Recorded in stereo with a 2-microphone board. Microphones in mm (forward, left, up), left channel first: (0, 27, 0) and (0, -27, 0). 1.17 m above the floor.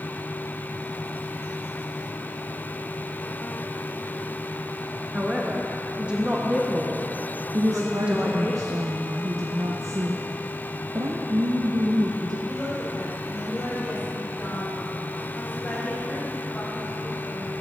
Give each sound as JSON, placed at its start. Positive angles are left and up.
{"t": 5.1, "sound": "a man speaking", "side_deg": -20, "distance_m": 0.8}
{"t": 7.5, "sound": "a woman speaking", "side_deg": -85, "distance_m": 0.7}
{"t": 12.5, "sound": "a woman speaking", "side_deg": 25, "distance_m": 3.5}